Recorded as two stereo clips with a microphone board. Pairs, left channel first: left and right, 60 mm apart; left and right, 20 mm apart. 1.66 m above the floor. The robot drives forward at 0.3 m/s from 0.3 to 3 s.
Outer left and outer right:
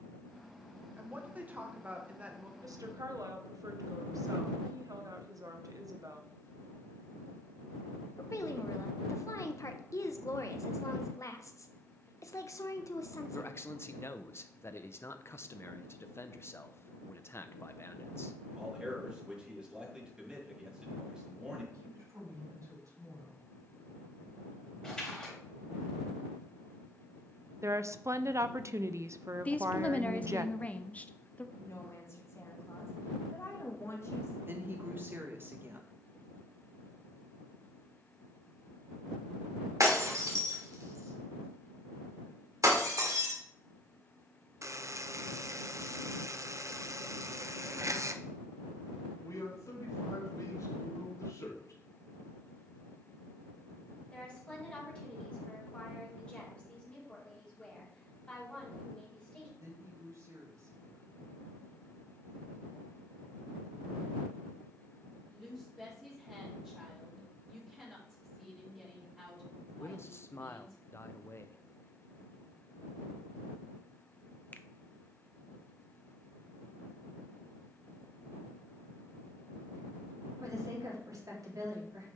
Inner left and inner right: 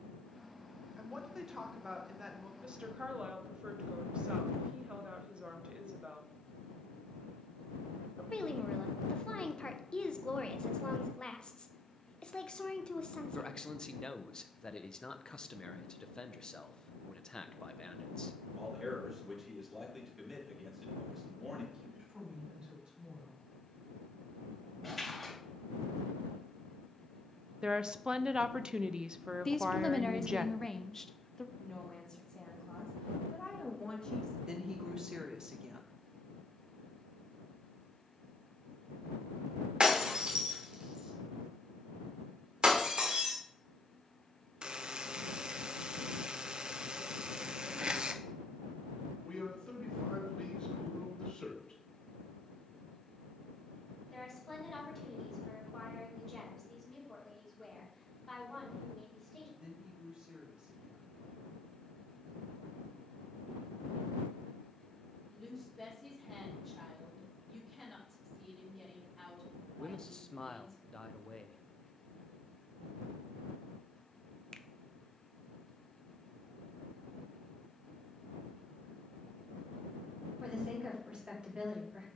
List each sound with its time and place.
1.0 s a woman speaking: 30° right (ahead or behind), 1.3 m; by 2.5 s 25° right (ahead or behind), 1.7 m
2.6 s a woman speaking: 85° right, 1.3 m; by 6.3 s 80° right, 1.4 m
8.2 s a woman speaking: 60° left (ahead or behind), 1.1 m
13.3 s a man speaking: 45° left (ahead or behind), 0.8 m
18.6 s a man speaking: 15° right (ahead or behind), 3 m
21.7 s a woman speaking: 75° right (ahead or behind), 5 m
24.8 s a splash: 10° left (ahead or behind), 3.5 m
27.6 s a woman speaking: 55° right (ahead or behind), 0.5 m
29.4 s a woman speaking: 25° left (ahead or behind), 0.7 m
31.6 s a woman speaking: 50° left (ahead or behind), 1.8 m
34.5 s a woman speaking: 40° right (ahead or behind), 1.5 m
39.8 s breaking glass: 65° right (ahead or behind), 2.5 m
44.6 s a buzzer: 60° right (ahead or behind), 0.7 m
49.2 s a man speaking: 65° left (ahead or behind), 2.5 m
54.1 s a woman speaking: 20° left (ahead or behind), 4 m
59.6 s a woman speaking: 85° right, 2.5 m
65.3 s a woman speaking: 10° right (ahead or behind), 4 m
69.8 s a man speaking: 45° left (ahead or behind), 0.7 m
74.5 s a finger snap: 35° left (ahead or behind), 0.6 m
80.4 s a woman speaking: 85° right, 3.5 m